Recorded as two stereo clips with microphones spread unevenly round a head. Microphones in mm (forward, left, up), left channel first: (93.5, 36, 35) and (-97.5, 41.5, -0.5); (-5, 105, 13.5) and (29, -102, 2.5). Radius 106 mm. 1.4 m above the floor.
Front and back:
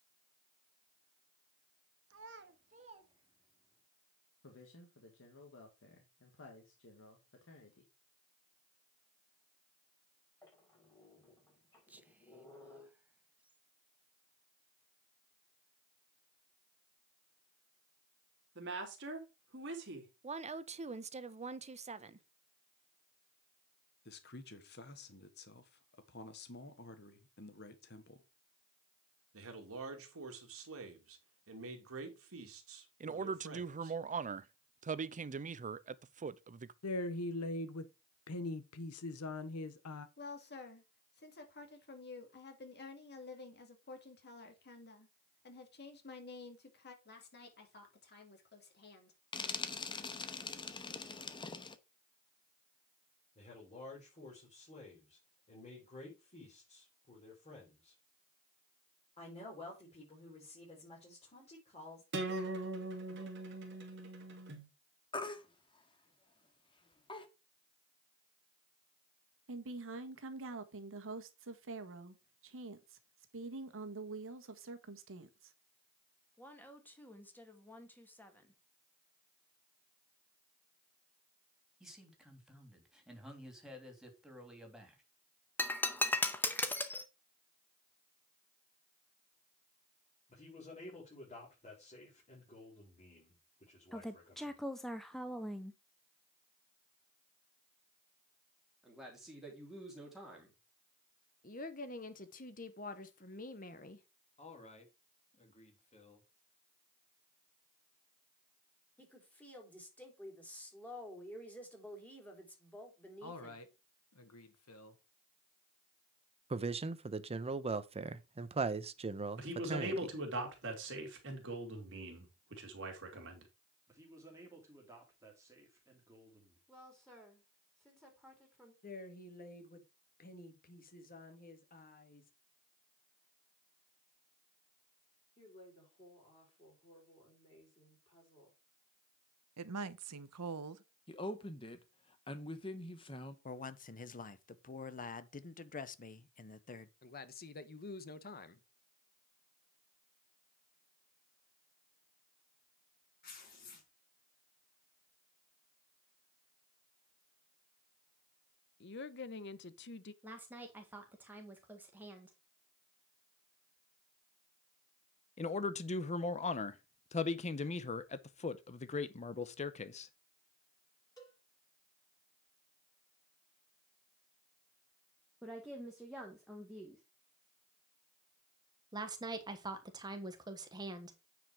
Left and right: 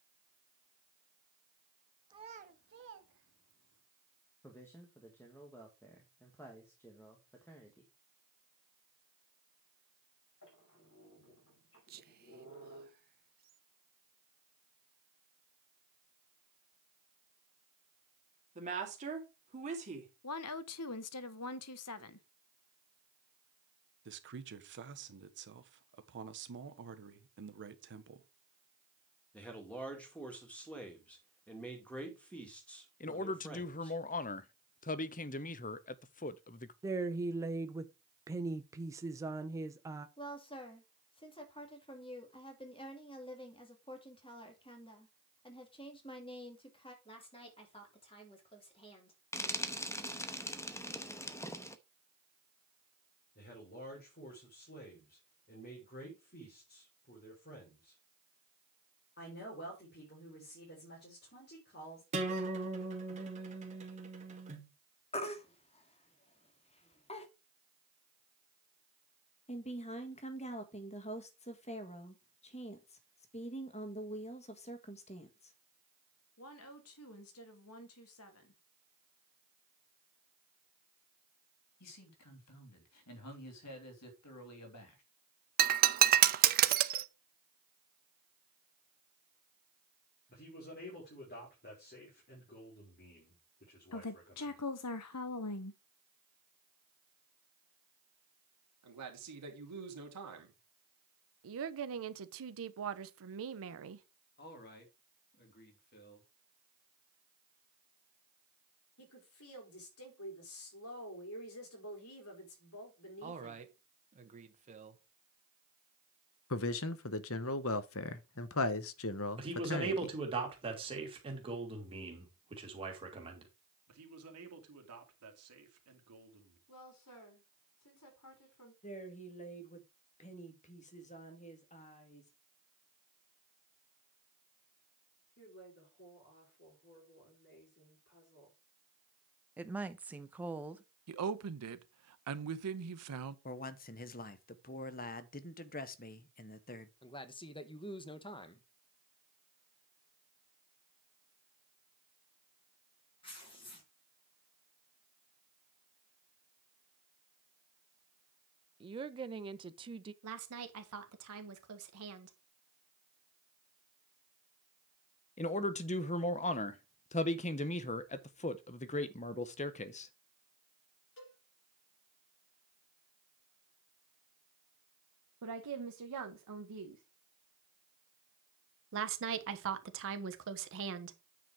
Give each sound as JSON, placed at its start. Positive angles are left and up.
{"t": 2.1, "sound": "a child speaking", "azimuth_deg": -150, "distance_m": 1.2}
{"t": 4.4, "sound": "a man speaking", "azimuth_deg": 20, "distance_m": 1.7}
{"t": 10.4, "sound": "a squeak", "azimuth_deg": 70, "distance_m": 5.5}
{"t": 11.9, "sound": "whispering", "azimuth_deg": -110, "distance_m": 0.6}
{"t": 18.6, "sound": "a woman speaking", "azimuth_deg": -140, "distance_m": 2.5}
{"t": 20.2, "sound": "a woman speaking", "azimuth_deg": 120, "distance_m": 0.9}
{"t": 24.1, "sound": "a man speaking", "azimuth_deg": -50, "distance_m": 1.3}
{"t": 29.3, "sound": "a man speaking", "azimuth_deg": -175, "distance_m": 2.5}
{"t": 33.0, "sound": "a man speaking", "azimuth_deg": 150, "distance_m": 0.6}
{"t": 36.8, "sound": "a woman speaking", "azimuth_deg": -5, "distance_m": 0.7}
{"t": 40.2, "sound": "a woman speaking", "azimuth_deg": 35, "distance_m": 2.5}
{"t": 47.0, "sound": "a woman speaking", "azimuth_deg": 35, "distance_m": 4.0}
{"t": 49.3, "sound": "frying", "azimuth_deg": 30, "distance_m": 0.8}
{"t": 53.4, "sound": "a man speaking", "azimuth_deg": 55, "distance_m": 4.0}
{"t": 59.2, "sound": "a woman speaking", "azimuth_deg": 55, "distance_m": 4.0}
{"t": 62.1, "sound": "a guitar", "azimuth_deg": -140, "distance_m": 2.0}
{"t": 65.1, "sound": "a baby crying", "azimuth_deg": 45, "distance_m": 1.2}
{"t": 69.5, "sound": "a woman speaking", "azimuth_deg": 160, "distance_m": 1.6}
{"t": 76.4, "sound": "a woman speaking", "azimuth_deg": 80, "distance_m": 2.0}
{"t": 81.8, "sound": "a man speaking", "azimuth_deg": 90, "distance_m": 3.0}
{"t": 85.6, "sound": "breaking glass", "azimuth_deg": -65, "distance_m": 0.7}
{"t": 90.3, "sound": "a man speaking", "azimuth_deg": 55, "distance_m": 4.0}
{"t": 93.9, "sound": "a woman speaking", "azimuth_deg": 90, "distance_m": 0.8}
{"t": 98.8, "sound": "a man speaking", "azimuth_deg": -95, "distance_m": 3.0}
{"t": 101.4, "sound": "a woman speaking", "azimuth_deg": -55, "distance_m": 1.0}
{"t": 104.4, "sound": "a man speaking", "azimuth_deg": 55, "distance_m": 3.0}
{"t": 109.0, "sound": "a woman speaking", "azimuth_deg": 80, "distance_m": 3.5}
{"t": 113.2, "sound": "a man speaking", "azimuth_deg": -25, "distance_m": 1.8}
{"t": 116.5, "sound": "a man speaking", "azimuth_deg": 115, "distance_m": 0.7}
{"t": 119.4, "sound": "a man speaking", "azimuth_deg": -150, "distance_m": 3.0}
{"t": 123.9, "sound": "a man speaking", "azimuth_deg": -105, "distance_m": 2.5}
{"t": 126.7, "sound": "a woman speaking", "azimuth_deg": 85, "distance_m": 3.0}
{"t": 128.8, "sound": "a woman speaking", "azimuth_deg": 40, "distance_m": 2.0}
{"t": 135.4, "sound": "a woman speaking", "azimuth_deg": 60, "distance_m": 5.5}
{"t": 139.6, "sound": "a woman speaking", "azimuth_deg": -165, "distance_m": 0.8}
{"t": 141.1, "sound": "a woman speaking", "azimuth_deg": -65, "distance_m": 0.9}
{"t": 143.4, "sound": "a man speaking", "azimuth_deg": 50, "distance_m": 0.9}
{"t": 147.0, "sound": "a man speaking", "azimuth_deg": 35, "distance_m": 0.9}
{"t": 153.2, "sound": "tearing paper", "azimuth_deg": 35, "distance_m": 4.0}
{"t": 158.8, "sound": "a woman speaking", "azimuth_deg": -15, "distance_m": 0.6}
{"t": 160.2, "sound": "a woman speaking", "azimuth_deg": -100, "distance_m": 1.8}
{"t": 165.4, "sound": "a man speaking", "azimuth_deg": 45, "distance_m": 0.6}
{"t": 171.2, "sound": "a cowbell", "azimuth_deg": 65, "distance_m": 5.0}
{"t": 175.4, "sound": "a woman speaking", "azimuth_deg": -90, "distance_m": 1.4}
{"t": 178.9, "sound": "a woman speaking", "azimuth_deg": -110, "distance_m": 1.3}